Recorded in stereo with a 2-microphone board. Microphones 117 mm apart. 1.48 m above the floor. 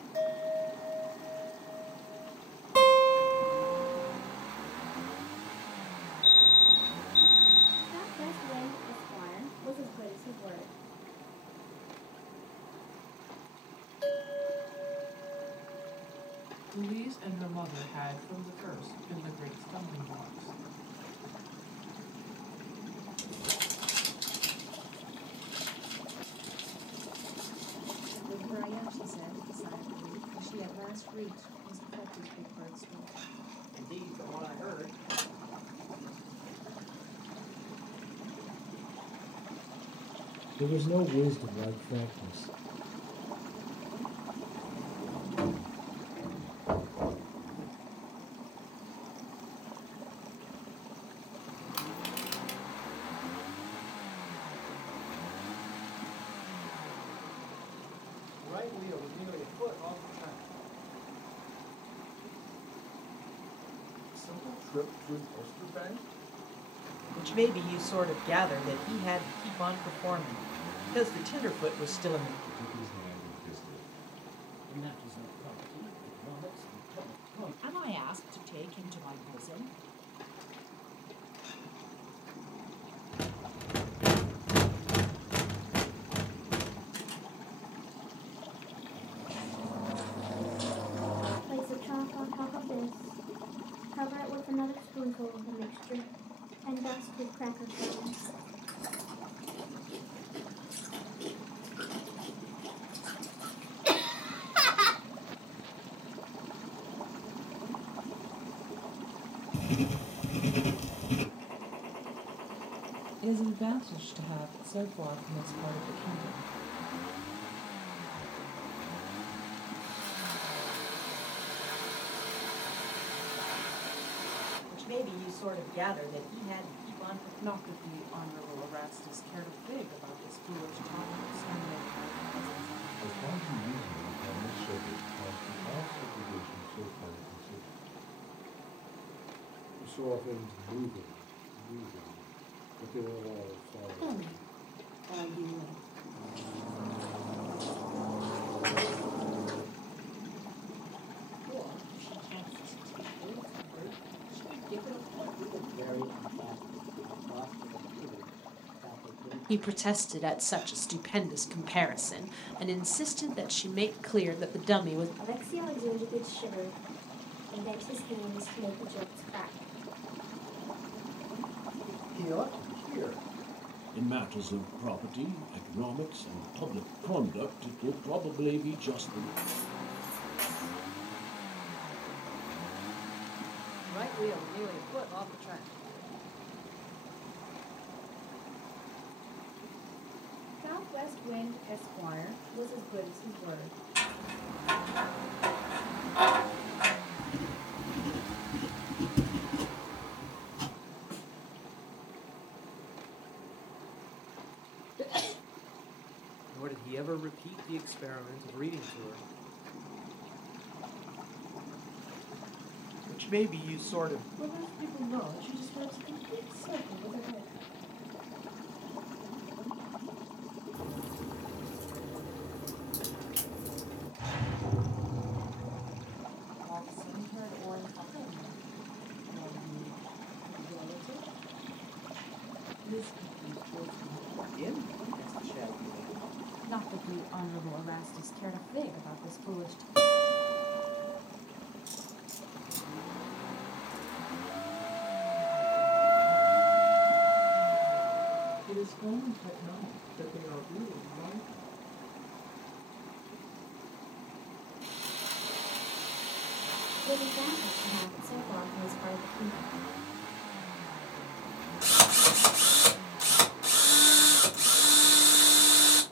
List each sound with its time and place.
0.1 s a bell: 25° right (ahead or behind), 0.7 m
2.8 s a guitar: 15° right (ahead or behind), 2.5 m
6.2 s a fire alarm: 15° left (ahead or behind), 0.9 m
7.9 s a woman speaking: 10° right (ahead or behind), 3 m
14.0 s a bell: 5° left (ahead or behind), 0.8 m
16.7 s a woman speaking: 25° right (ahead or behind), 3.5 m
23.2 s crumpling: 45° right (ahead or behind), 1.7 m
28.3 s a woman speaking: 25° right (ahead or behind), 1.2 m
33.7 s a man speaking: 30° right (ahead or behind), 2.5 m
35.1 s dishes clattering: 55° right (ahead or behind), 1.3 m
40.6 s a man speaking: 75° left (ahead or behind), 0.6 m
44.6 s a sliding door: 5° left (ahead or behind), 0.9 m
46.7 s knocking: 25° right (ahead or behind), 3 m
51.7 s crushing: 5° left (ahead or behind), 1.8 m
58.4 s a man speaking: 30° right (ahead or behind), 1.0 m
64.2 s a man speaking: 15° left (ahead or behind), 1.6 m
67.2 s a man speaking: 5° right (ahead or behind), 1.2 m
72.4 s a man speaking: 45° right (ahead or behind), 2.5 m
74.7 s a man speaking: 50° right (ahead or behind), 2.0 m
77.6 s a woman speaking: 50° right (ahead or behind), 0.6 m
83.1 s a rattle: 10° left (ahead or behind), 0.7 m
86.9 s a camera shutter: 30° left (ahead or behind), 1.1 m
88.9 s footsteps: 10° right (ahead or behind), 2 m; by 91.4 s 15° left (ahead or behind), 1.4 m
91.5 s a woman speaking: 10° left (ahead or behind), 0.8 m
97.7 s chewing: 10° right (ahead or behind), 3 m
103.8 s laughter: 10° right (ahead or behind), 0.6 m
109.5 s writing: 70° left (ahead or behind), 0.6 m
111.4 s a gunshot: 20° left (ahead or behind), 1.9 m
113.2 s a woman speaking: 45° right (ahead or behind), 0.6 m
117.2 s a whoosh: centre (ahead or behind), 0.9 m
119.8 s sawing: 15° right (ahead or behind), 2 m
124.7 s a man speaking: 25° right (ahead or behind), 3 m
127.4 s a woman speaking: 20° right (ahead or behind), 1.0 m
133.0 s a man speaking: 10° right (ahead or behind), 1.7 m
139.8 s a man speaking: 15° right (ahead or behind), 2.5 m
144.0 s a woman speaking: 60° right (ahead or behind), 0.8 m
146.1 s footsteps: centre (ahead or behind), 1.5 m; by 149.6 s 35° right (ahead or behind), 3.5 m
148.6 s dishes clattering: 20° right (ahead or behind), 0.5 m
151.5 s a woman speaking: 45° right (ahead or behind), 3 m
155.4 s a man speaking: 45° right (ahead or behind), 1.5 m
159.5 s a woman speaking: centre (ahead or behind), 0.6 m
165.2 s a woman speaking: 25° right (ahead or behind), 1.8 m
171.9 s a man speaking: 10° right (ahead or behind), 1.6 m
173.9 s a man speaking: 60° right (ahead or behind), 0.5 m
179.4 s keys jangling: 25° right (ahead or behind), 0.9 m
183.9 s a man speaking: 10° left (ahead or behind), 0.6 m
190.6 s a woman speaking: 90° right, 1.1 m
193.9 s scissors: 20° right (ahead or behind), 3 m
197.2 s writing: 35° right (ahead or behind), 1.8 m
201.1 s a snare drum: 15° left (ahead or behind), 1.7 m
205.0 s a sneeze: 35° left (ahead or behind), 0.5 m
206.5 s a man speaking: 15° left (ahead or behind), 0.6 m
213.1 s a man speaking: 15° right (ahead or behind), 0.6 m
214.4 s a woman speaking: 45° right (ahead or behind), 2.5 m
220.7 s a crack: 30° right (ahead or behind), 2 m
224.2 s a whoosh: 30° right (ahead or behind), 1.4 m
226.6 s a woman speaking: 40° right (ahead or behind), 3 m
228.1 s a woman speaking: 40° right (ahead or behind), 3 m
234.3 s a man speaking: 15° right (ahead or behind), 3 m
236.7 s a woman speaking: 30° left (ahead or behind), 0.8 m
240.0 s a guitar: 20° right (ahead or behind), 1.9 m
241.9 s cutlery clinking: 40° right (ahead or behind), 2 m
244.5 s a flute: 45° right (ahead or behind), 2.5 m
248.7 s a woman speaking: 10° right (ahead or behind), 2 m
254.8 s sawing: 65° right (ahead or behind), 0.8 m
257.1 s a woman speaking: 25° right (ahead or behind), 2.5 m
261.8 s a drill: 25° right (ahead or behind), 2.5 m